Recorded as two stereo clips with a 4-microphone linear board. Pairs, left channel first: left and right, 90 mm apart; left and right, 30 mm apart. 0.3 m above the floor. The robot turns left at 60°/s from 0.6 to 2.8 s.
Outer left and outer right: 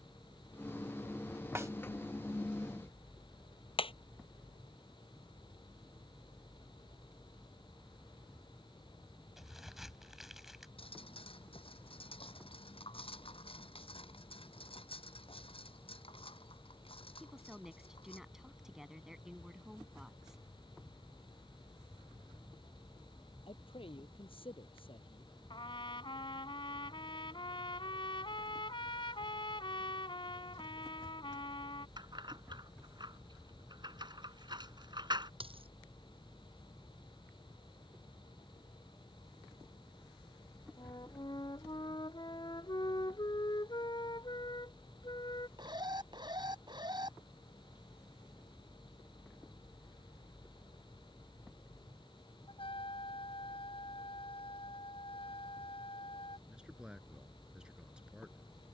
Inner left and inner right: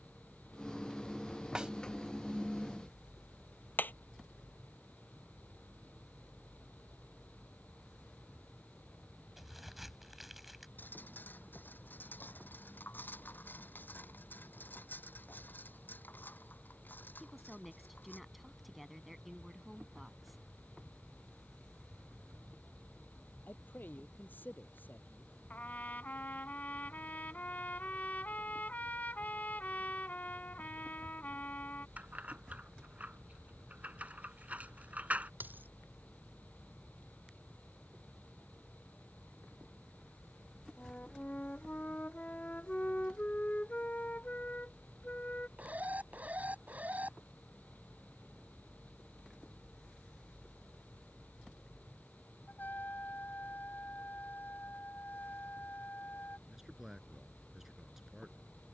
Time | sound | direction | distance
1.6 | a snare drum | 30° right (ahead or behind) | ?
3.8 | hammering | 75° left (ahead or behind) | ?
9.4 | a crack | 5° right (ahead or behind) | ?
10.8 | dripping | 85° left | ?
17.2 | a woman speaking | 5° right (ahead or behind) | ?
23.5 | a man speaking | 75° left (ahead or behind) | ?
25.5 | a trumpet | 65° left (ahead or behind) | ?
32.0 | keys jangling | 55° right (ahead or behind) | ?
35.4 | a dropped coin | 80° right | ?
40.8 | a flute | 55° left (ahead or behind) | ?
45.6 | an alarm | 55° right (ahead or behind) | ?
52.5 | a trumpet | 75° left (ahead or behind) | ?
56.5 | a man speaking | 10° right (ahead or behind) | ?